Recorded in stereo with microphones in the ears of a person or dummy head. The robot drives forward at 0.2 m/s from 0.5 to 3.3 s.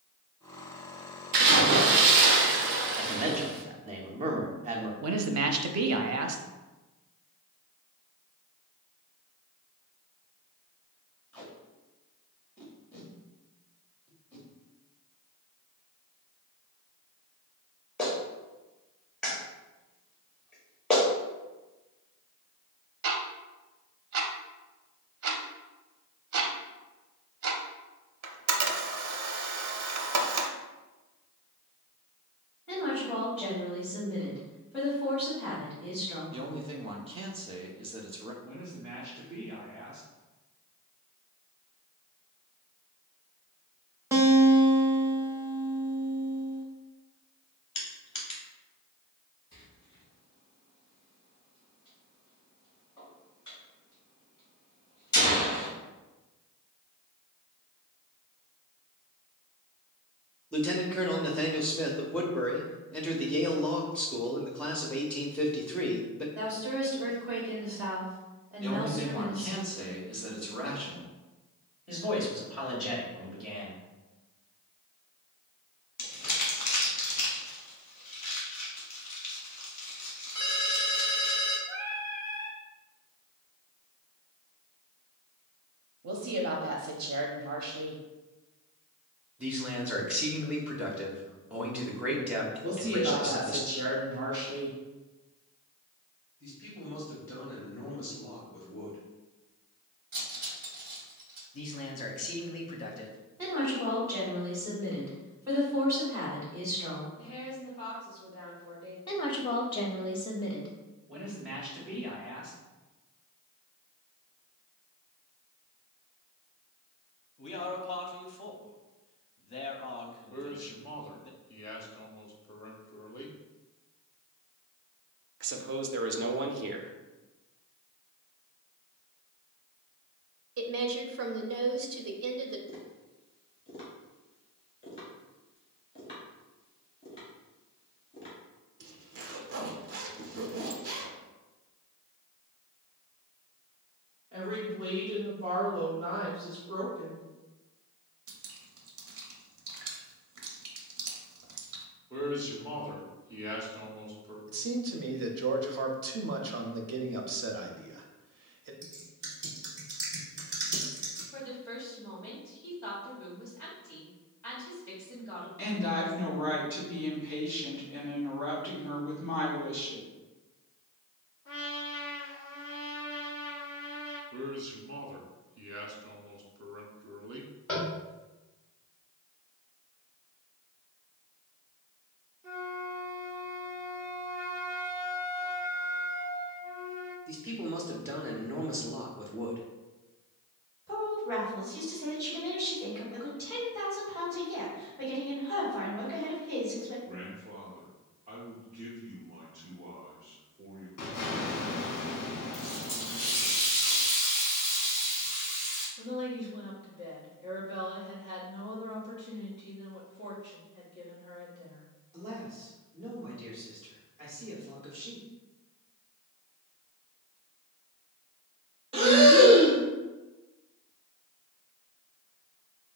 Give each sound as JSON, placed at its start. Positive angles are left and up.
{"t": 1.3, "sound": "a splash", "side_deg": -50, "distance_m": 0.7}
{"t": 3.0, "sound": "a man speaking", "side_deg": -40, "distance_m": 0.5}
{"t": 5.0, "sound": "a man speaking", "side_deg": -80, "distance_m": 0.5}
{"t": 11.3, "sound": "tape being pulled", "side_deg": 10, "distance_m": 1.0}
{"t": 18.0, "sound": "a clap", "side_deg": 0, "distance_m": 1.0}
{"t": 23.0, "sound": "ticking", "side_deg": -75, "distance_m": 0.5}
{"t": 28.2, "sound": "a camera shutter", "side_deg": -90, "distance_m": 0.5}
{"t": 32.7, "sound": "a woman speaking", "side_deg": 5, "distance_m": 1.9}
{"t": 36.3, "sound": "a man speaking", "side_deg": -30, "distance_m": 0.5}
{"t": 38.4, "sound": "a man speaking", "side_deg": -20, "distance_m": 1.1}
{"t": 44.1, "sound": "a guitar", "side_deg": -10, "distance_m": 0.6}
{"t": 47.8, "sound": "crushing", "side_deg": 30, "distance_m": 0.7}
{"t": 49.5, "sound": "a door slam", "side_deg": 20, "distance_m": 1.6}
{"t": 60.5, "sound": "a man speaking", "side_deg": 5, "distance_m": 0.6}
{"t": 66.3, "sound": "a woman speaking", "side_deg": -10, "distance_m": 1.6}
{"t": 68.6, "sound": "a man speaking", "side_deg": 0, "distance_m": 1.5}
{"t": 71.9, "sound": "a man speaking", "side_deg": -5, "distance_m": 1.7}
{"t": 76.0, "sound": "crumpling", "side_deg": 40, "distance_m": 0.9}
{"t": 80.3, "sound": "a ringtone", "side_deg": 20, "distance_m": 1.3}
{"t": 81.7, "sound": "singing", "side_deg": -20, "distance_m": 0.6}
{"t": 86.0, "sound": "a woman speaking", "side_deg": -70, "distance_m": 0.5}
{"t": 89.4, "sound": "a man speaking", "side_deg": -10, "distance_m": 0.8}
{"t": 92.6, "sound": "a woman speaking", "side_deg": -70, "distance_m": 1.1}
{"t": 96.4, "sound": "a man speaking", "side_deg": 10, "distance_m": 1.0}
{"t": 100.1, "sound": "cutlery clinking", "side_deg": -50, "distance_m": 1.5}
{"t": 101.5, "sound": "a man speaking", "side_deg": 35, "distance_m": 0.7}
{"t": 103.4, "sound": "a woman speaking", "side_deg": -20, "distance_m": 1.7}
{"t": 107.2, "sound": "a woman speaking", "side_deg": 25, "distance_m": 1.5}
{"t": 109.1, "sound": "a woman speaking", "side_deg": 20, "distance_m": 0.7}
{"t": 111.1, "sound": "a man speaking", "side_deg": -5, "distance_m": 1.8}
{"t": 117.4, "sound": "a man speaking", "side_deg": 35, "distance_m": 0.7}
{"t": 120.3, "sound": "a man speaking", "side_deg": 15, "distance_m": 0.7}
{"t": 125.4, "sound": "a man speaking", "side_deg": -65, "distance_m": 0.5}
{"t": 130.6, "sound": "a woman speaking", "side_deg": -75, "distance_m": 0.6}
{"t": 132.7, "sound": "tapping", "side_deg": 35, "distance_m": 1.3}
{"t": 138.8, "sound": "a zipper", "side_deg": -65, "distance_m": 0.5}
{"t": 144.3, "sound": "a woman speaking", "side_deg": -40, "distance_m": 1.2}
{"t": 148.3, "sound": "dripping", "side_deg": -75, "distance_m": 0.8}
{"t": 152.1, "sound": "a man speaking", "side_deg": -20, "distance_m": 1.1}
{"t": 154.5, "sound": "a man speaking", "side_deg": -75, "distance_m": 0.6}
{"t": 158.8, "sound": "typing on a keyboard", "side_deg": -60, "distance_m": 1.3}
{"t": 161.3, "sound": "a woman speaking", "side_deg": 10, "distance_m": 1.6}
{"t": 165.6, "sound": "a woman speaking", "side_deg": 15, "distance_m": 1.9}
{"t": 171.4, "sound": "a trumpet", "side_deg": 15, "distance_m": 1.8}
{"t": 174.3, "sound": "a man speaking", "side_deg": -70, "distance_m": 0.9}
{"t": 177.7, "sound": "tapping", "side_deg": 5, "distance_m": 1.6}
{"t": 182.4, "sound": "a flute", "side_deg": -15, "distance_m": 0.6}
{"t": 187.3, "sound": "a man speaking", "side_deg": -20, "distance_m": 0.7}
{"t": 190.9, "sound": "a woman speaking", "side_deg": -20, "distance_m": 1.8}
{"t": 197.1, "sound": "a man speaking", "side_deg": -40, "distance_m": 0.9}
{"t": 201.0, "sound": "an explosion", "side_deg": 50, "distance_m": 0.6}
{"t": 202.5, "sound": "a running tap", "side_deg": 5, "distance_m": 1.9}
{"t": 206.0, "sound": "a woman speaking", "side_deg": 30, "distance_m": 1.8}
{"t": 212.1, "sound": "a man speaking", "side_deg": -35, "distance_m": 1.2}
{"t": 218.9, "sound": "breathing", "side_deg": -30, "distance_m": 0.5}